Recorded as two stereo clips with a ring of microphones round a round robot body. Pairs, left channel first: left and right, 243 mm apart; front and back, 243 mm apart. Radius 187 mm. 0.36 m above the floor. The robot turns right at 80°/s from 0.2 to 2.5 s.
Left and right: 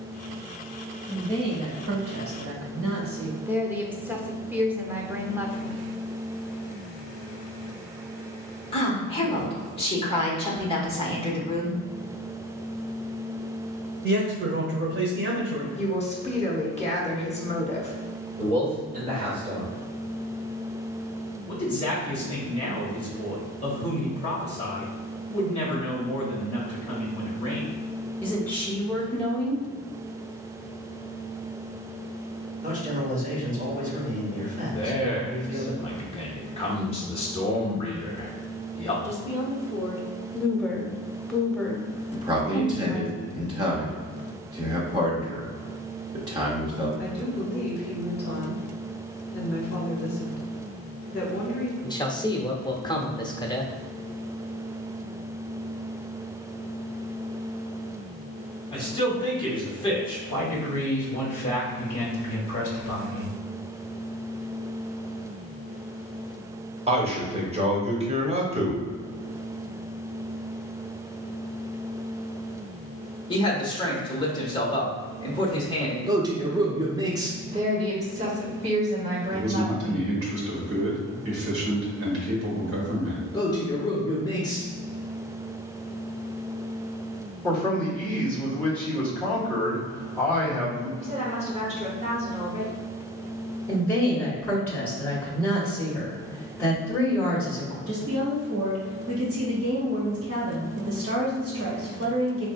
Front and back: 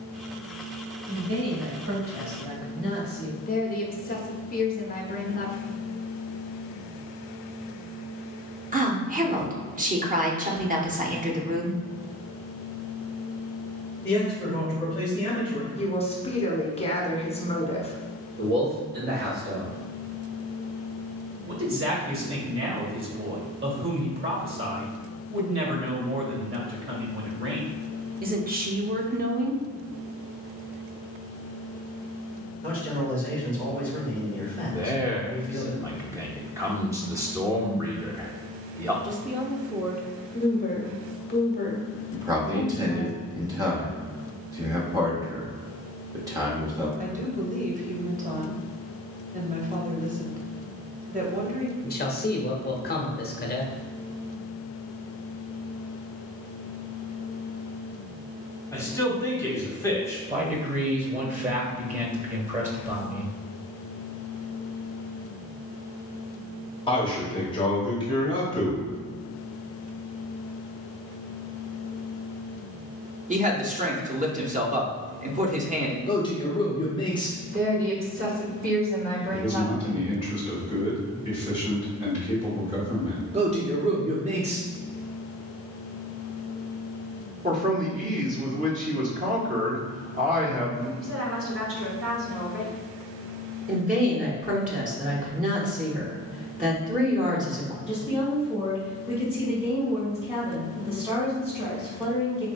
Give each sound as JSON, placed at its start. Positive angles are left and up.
{"t": 1.1, "sound": "a woman speaking", "azimuth_deg": 155, "distance_m": 1.7}
{"t": 3.4, "sound": "a woman speaking", "azimuth_deg": -10, "distance_m": 0.9}
{"t": 8.7, "sound": "a woman speaking", "azimuth_deg": 145, "distance_m": 1.0}
{"t": 14.0, "sound": "a man speaking", "azimuth_deg": -80, "distance_m": 1.4}
{"t": 15.8, "sound": "a woman speaking", "azimuth_deg": 45, "distance_m": 1.4}
{"t": 18.4, "sound": "a man speaking", "azimuth_deg": -150, "distance_m": 1.6}
{"t": 21.5, "sound": "a man speaking", "azimuth_deg": 155, "distance_m": 1.9}
{"t": 28.2, "sound": "a woman speaking", "azimuth_deg": 165, "distance_m": 0.9}
{"t": 32.6, "sound": "a man speaking", "azimuth_deg": -140, "distance_m": 1.5}
{"t": 34.7, "sound": "a man speaking", "azimuth_deg": 115, "distance_m": 0.8}
{"t": 39.0, "sound": "a woman speaking", "azimuth_deg": 140, "distance_m": 1.1}
{"t": 40.3, "sound": "a woman speaking", "azimuth_deg": 5, "distance_m": 1.1}
{"t": 42.1, "sound": "a man speaking", "azimuth_deg": -130, "distance_m": 1.0}
{"t": 47.0, "sound": "a woman speaking", "azimuth_deg": 125, "distance_m": 1.3}
{"t": 51.8, "sound": "a man speaking", "azimuth_deg": 25, "distance_m": 1.0}
{"t": 58.7, "sound": "a man speaking", "azimuth_deg": 60, "distance_m": 1.5}
{"t": 60.3, "sound": "a man speaking", "azimuth_deg": 130, "distance_m": 1.3}
{"t": 66.9, "sound": "a man speaking", "azimuth_deg": -50, "distance_m": 1.2}
{"t": 73.3, "sound": "a man speaking", "azimuth_deg": 145, "distance_m": 1.0}
{"t": 76.1, "sound": "a man speaking", "azimuth_deg": -40, "distance_m": 0.9}
{"t": 77.5, "sound": "a woman speaking", "azimuth_deg": -145, "distance_m": 1.9}
{"t": 79.3, "sound": "a man speaking", "azimuth_deg": -100, "distance_m": 1.8}
{"t": 83.3, "sound": "a man speaking", "azimuth_deg": 145, "distance_m": 0.8}
{"t": 87.4, "sound": "a man speaking", "azimuth_deg": 170, "distance_m": 1.4}
{"t": 91.0, "sound": "a woman speaking", "azimuth_deg": -155, "distance_m": 1.6}
{"t": 93.7, "sound": "a woman speaking", "azimuth_deg": 165, "distance_m": 1.5}
{"t": 97.9, "sound": "a woman speaking", "azimuth_deg": -100, "distance_m": 1.7}